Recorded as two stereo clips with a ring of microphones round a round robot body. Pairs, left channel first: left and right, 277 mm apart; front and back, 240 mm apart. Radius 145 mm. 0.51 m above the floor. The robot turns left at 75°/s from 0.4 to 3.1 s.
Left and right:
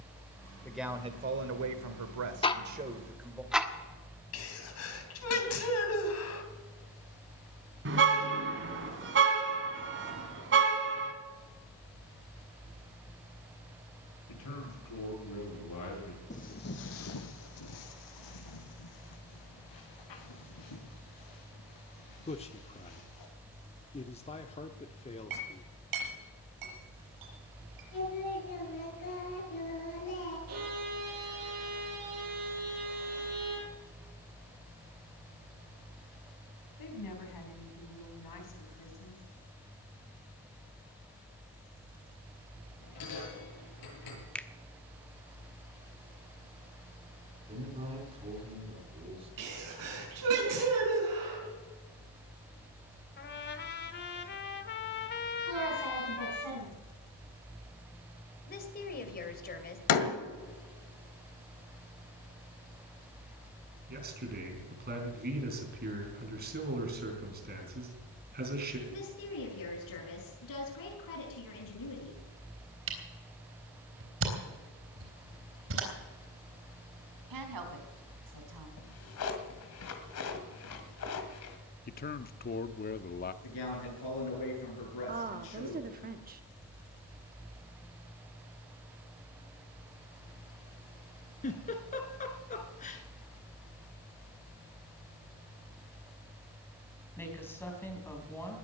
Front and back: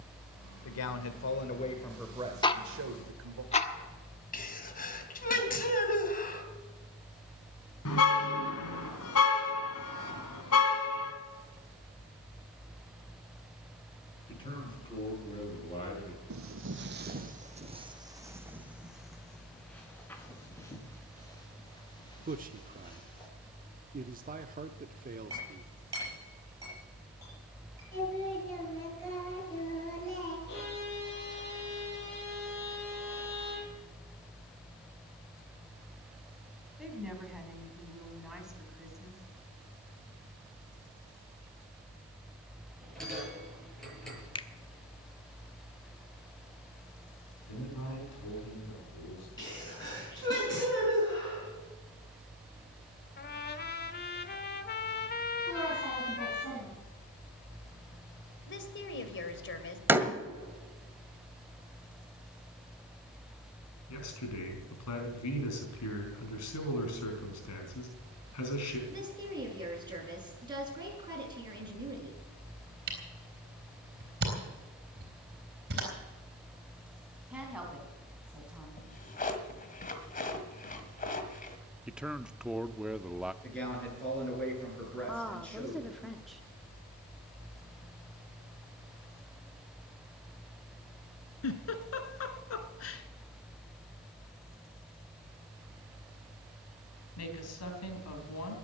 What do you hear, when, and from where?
0.7 s a man speaking: 10° left, 1.7 m; by 3.4 s 175° right, 1.7 m
2.4 s ticking: 45° left, 1.3 m; by 3.7 s 5° right, 1.3 m
4.3 s a sneeze: 55° left, 3.5 m
7.8 s a car horn: 40° right, 2 m
14.3 s a man speaking: 70° left, 8.5 m
16.3 s footsteps: 155° left, 1.7 m; by 23.3 s 70° left, 6 m
22.3 s a man speaking: 145° left, 0.8 m
25.3 s a clink: 100° right, 7.5 m
27.9 s singing: 75° left, 9.5 m
30.5 s a violin: 55° right, 7 m
36.8 s a woman speaking: 90° left, 5 m
42.8 s a bell: 85° left, 9.5 m
44.4 s a finger snap: 10° left, 1.0 m
47.5 s a man speaking: 20° right, 6 m
49.4 s a sneeze: 75° right, 6.5 m
53.2 s a trumpet: 40° left, 1.6 m
55.5 s a woman speaking: 85° right, 4.5 m
58.5 s a woman speaking: 35° left, 2.5 m
59.9 s a door slam: 100° left, 1.9 m
63.9 s a man speaking: 30° right, 4 m
68.9 s a woman speaking: 105° left, 7.5 m
72.9 s a camera shutter: 130° right, 4 m
77.3 s a woman speaking: 95° right, 3.5 m
78.8 s a drawer: 55° left, 1.9 m
81.9 s a man speaking: 95° left, 0.7 m
83.4 s a man speaking: 85° left, 8.5 m
85.1 s a woman speaking: 90° right, 0.8 m
91.4 s a giggle: 25° left, 1.6 m
97.2 s a woman speaking: 10° left, 4 m